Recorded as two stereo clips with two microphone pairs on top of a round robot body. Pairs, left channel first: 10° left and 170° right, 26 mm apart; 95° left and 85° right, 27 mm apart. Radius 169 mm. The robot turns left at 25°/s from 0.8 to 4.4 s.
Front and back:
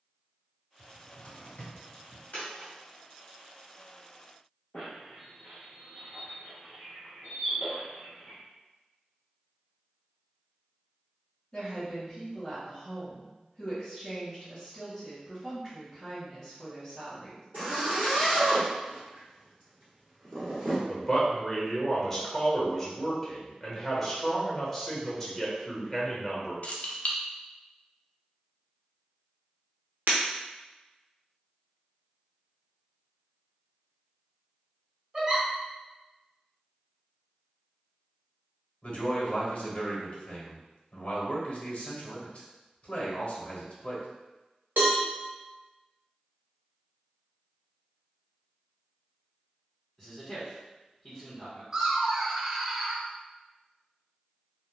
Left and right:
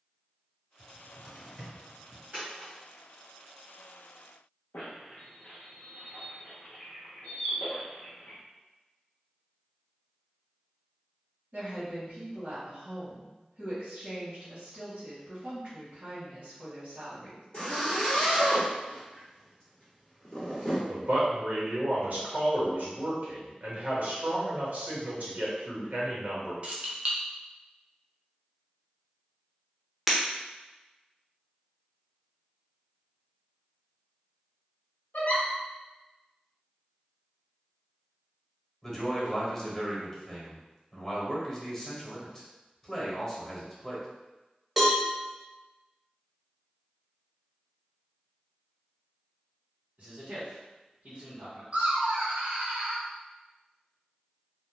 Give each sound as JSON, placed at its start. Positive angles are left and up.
{"t": 0.8, "sound": "a cupboard door", "azimuth_deg": 30, "distance_m": 1.5}
{"t": 2.3, "sound": "a dropped coin", "azimuth_deg": -25, "distance_m": 1.3}
{"t": 4.7, "sound": "a squeak", "azimuth_deg": 70, "distance_m": 0.5}
{"t": 11.5, "sound": "a woman speaking", "azimuth_deg": -50, "distance_m": 1.3}
{"t": 17.5, "sound": "a zipper", "azimuth_deg": 150, "distance_m": 0.6}
{"t": 20.9, "sound": "a man speaking", "azimuth_deg": -65, "distance_m": 1.4}
{"t": 26.6, "sound": "keys jangling", "azimuth_deg": -30, "distance_m": 0.6}
{"t": 30.1, "sound": "breaking glass", "azimuth_deg": -165, "distance_m": 0.6}
{"t": 35.1, "sound": "a giggle", "azimuth_deg": 125, "distance_m": 0.7}
{"t": 38.8, "sound": "a man speaking", "azimuth_deg": 25, "distance_m": 1.3}
{"t": 44.8, "sound": "a cowbell", "azimuth_deg": -160, "distance_m": 0.6}
{"t": 50.0, "sound": "a man speaking", "azimuth_deg": -55, "distance_m": 1.5}
{"t": 51.7, "sound": "laughter", "azimuth_deg": -105, "distance_m": 1.1}